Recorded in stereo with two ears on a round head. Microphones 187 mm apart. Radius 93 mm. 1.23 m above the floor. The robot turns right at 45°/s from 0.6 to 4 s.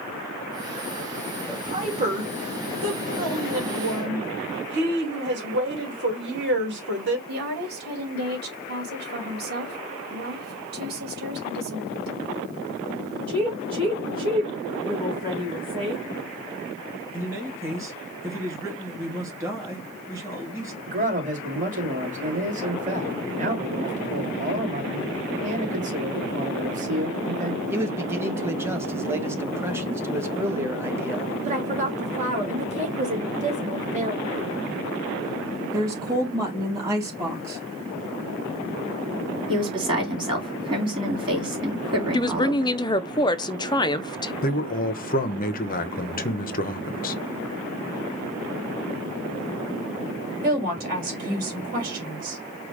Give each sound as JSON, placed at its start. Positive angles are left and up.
{"t": 1.5, "sound": "a woman speaking", "azimuth_deg": -165, "distance_m": 2.0}
{"t": 7.3, "sound": "a woman speaking", "side_deg": -50, "distance_m": 2.5}
{"t": 13.3, "sound": "a woman speaking", "side_deg": -25, "distance_m": 2.0}
{"t": 17.1, "sound": "a man speaking", "side_deg": -15, "distance_m": 2.0}
{"t": 20.9, "sound": "a man speaking", "side_deg": -35, "distance_m": 2.5}
{"t": 27.7, "sound": "a man speaking", "side_deg": -10, "distance_m": 1.1}
{"t": 31.4, "sound": "a woman speaking", "side_deg": -35, "distance_m": 2.0}
{"t": 35.7, "sound": "a woman speaking", "side_deg": -15, "distance_m": 2.5}
{"t": 39.5, "sound": "a woman speaking", "side_deg": -25, "distance_m": 2.5}
{"t": 42.1, "sound": "a woman speaking", "side_deg": 20, "distance_m": 0.5}
{"t": 44.4, "sound": "a man speaking", "side_deg": 40, "distance_m": 0.7}
{"t": 50.4, "sound": "a woman speaking", "side_deg": -40, "distance_m": 3.0}